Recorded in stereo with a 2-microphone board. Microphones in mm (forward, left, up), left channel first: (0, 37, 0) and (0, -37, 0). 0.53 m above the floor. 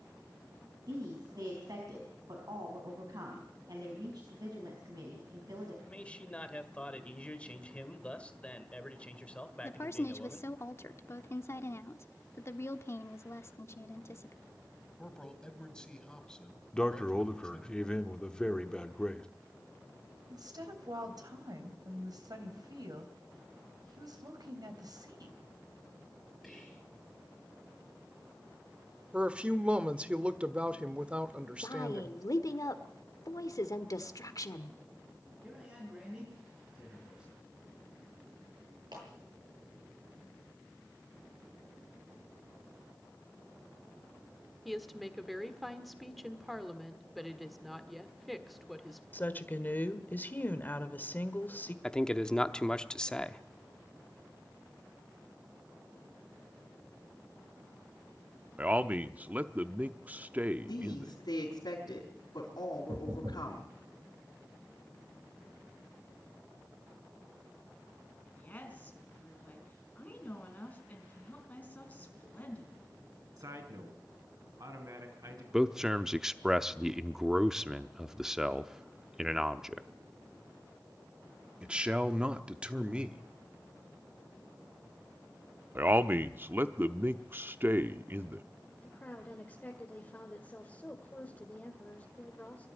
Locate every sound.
0.9 s a woman speaking: 60° right (ahead or behind), 5 m
5.8 s a man speaking: 15° left (ahead or behind), 2 m
9.6 s a woman speaking: 40° left (ahead or behind), 1.1 m
15.0 s a man speaking: 10° left (ahead or behind), 2.5 m
16.7 s a man speaking: 10° left (ahead or behind), 1.3 m
20.3 s a woman speaking: 65° right (ahead or behind), 3.5 m
26.4 s whispering: centre (ahead or behind), 9.5 m
29.1 s a woman speaking: 15° right (ahead or behind), 1.3 m
31.6 s a woman speaking: 55° left (ahead or behind), 1.6 m
35.4 s a man speaking: 10° right (ahead or behind), 6.5 m
38.9 s a clap: 85° right, 9.5 m
44.6 s a woman speaking: centre (ahead or behind), 1.4 m
49.1 s a woman speaking: 25° left (ahead or behind), 1.5 m
51.8 s a man speaking: 10° left (ahead or behind), 0.9 m
58.6 s a man speaking: 20° right (ahead or behind), 0.7 m
60.7 s a woman speaking: 65° left (ahead or behind), 4.5 m
62.9 s knocking: 50° right (ahead or behind), 1.7 m
68.4 s a woman speaking: 20° left (ahead or behind), 5 m
73.4 s a man speaking: 55° right (ahead or behind), 5.5 m
75.5 s a man speaking: 5° right (ahead or behind), 0.7 m
81.6 s a man speaking: 15° right (ahead or behind), 1.1 m
85.8 s a man speaking: 30° right (ahead or behind), 0.7 m
88.8 s a woman speaking: 25° left (ahead or behind), 1.5 m